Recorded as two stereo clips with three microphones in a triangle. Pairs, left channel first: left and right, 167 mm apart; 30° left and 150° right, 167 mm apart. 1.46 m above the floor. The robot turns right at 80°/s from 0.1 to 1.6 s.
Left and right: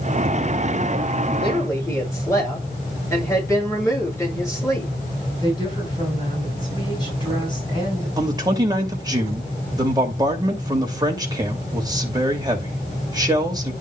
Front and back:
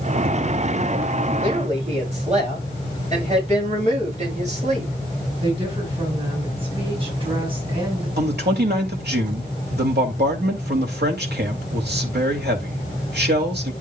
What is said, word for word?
Clearly he had slept and had been removed in his sleep. They differed from them in speech, dress, and... On the twenty-ninth of June, the bombardment from the French camp was very heavy. Shells and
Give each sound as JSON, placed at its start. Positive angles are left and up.
{"t": 1.4, "sound": "a woman speaking", "azimuth_deg": 145, "distance_m": 8.0}
{"t": 5.4, "sound": "a woman speaking", "azimuth_deg": 150, "distance_m": 8.0}
{"t": 8.2, "sound": "a man speaking", "azimuth_deg": -155, "distance_m": 2.5}